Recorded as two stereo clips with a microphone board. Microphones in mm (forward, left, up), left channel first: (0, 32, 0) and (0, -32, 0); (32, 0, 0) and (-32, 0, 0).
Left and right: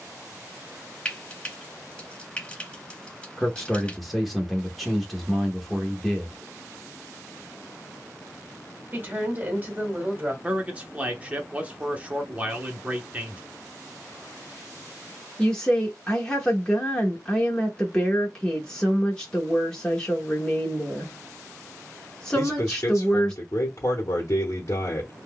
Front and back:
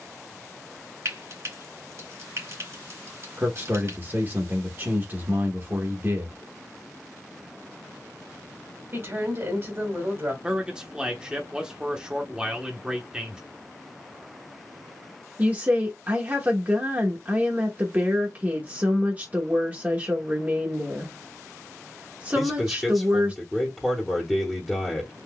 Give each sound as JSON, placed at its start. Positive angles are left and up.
{"t": 1.1, "sound": "frying", "azimuth_deg": 160, "distance_m": 2.5}
{"t": 3.4, "sound": "a man speaking", "azimuth_deg": 175, "distance_m": 0.9}
{"t": 8.9, "sound": "a woman speaking", "azimuth_deg": -145, "distance_m": 1.7}
{"t": 10.4, "sound": "a man speaking", "azimuth_deg": -120, "distance_m": 0.8}
{"t": 15.4, "sound": "a woman speaking", "azimuth_deg": 155, "distance_m": 0.8}
{"t": 22.4, "sound": "a man speaking", "azimuth_deg": 85, "distance_m": 1.0}